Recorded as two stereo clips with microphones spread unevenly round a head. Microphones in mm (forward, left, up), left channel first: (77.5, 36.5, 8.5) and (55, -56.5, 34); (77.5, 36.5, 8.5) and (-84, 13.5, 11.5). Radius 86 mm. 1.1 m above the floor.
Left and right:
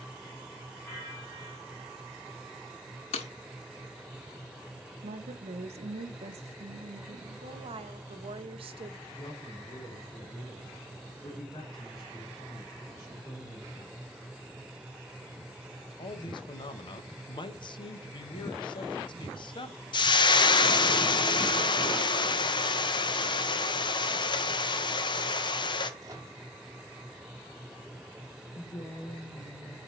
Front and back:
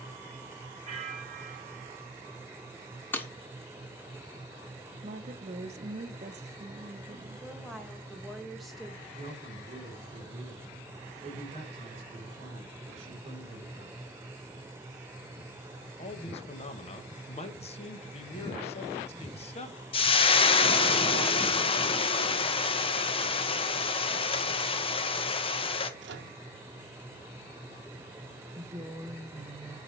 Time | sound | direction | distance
0.9 | a bell | 140° left | 2.5 m
3.1 | breaking glass | 85° left | 0.8 m
5.0 | a woman speaking | 120° right | 0.6 m
7.4 | a woman speaking | 80° right | 1.0 m
9.2 | a man speaking | 140° left | 3.5 m
16.0 | a man speaking | 55° left | 1.0 m
19.9 | frying | 60° left | 0.8 m
26.0 | a microwave | 175° right | 0.7 m
28.6 | a woman speaking | 115° left | 1.0 m